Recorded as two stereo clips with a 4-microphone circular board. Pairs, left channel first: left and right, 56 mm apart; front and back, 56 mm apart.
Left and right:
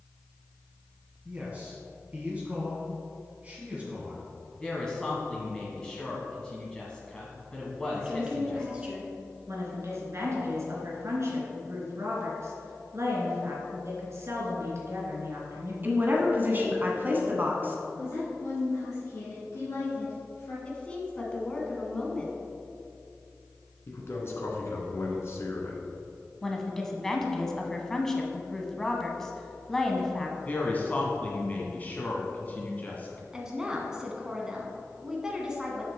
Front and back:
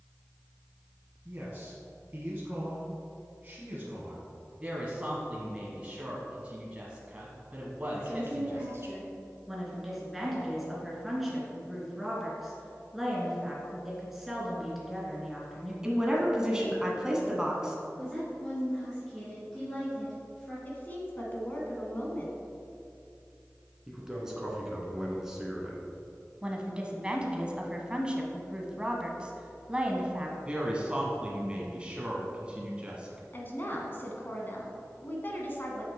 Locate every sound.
1.2 s a man speaking: 140° right, 1.8 m
4.6 s a woman speaking: 150° left, 1.3 m
7.9 s a woman speaking: 155° right, 2 m
9.5 s a woman speaking: 95° right, 2.5 m
15.8 s a woman speaking: 110° right, 1.5 m
17.9 s a woman speaking: 80° left, 2.5 m
20.6 s a woman speaking: 30° left, 1.5 m
23.9 s a man speaking: 100° left, 1.9 m
26.4 s a woman speaking: 155° left, 1.0 m
30.4 s a woman speaking: 125° left, 1.6 m
33.3 s a woman speaking: 20° right, 1.3 m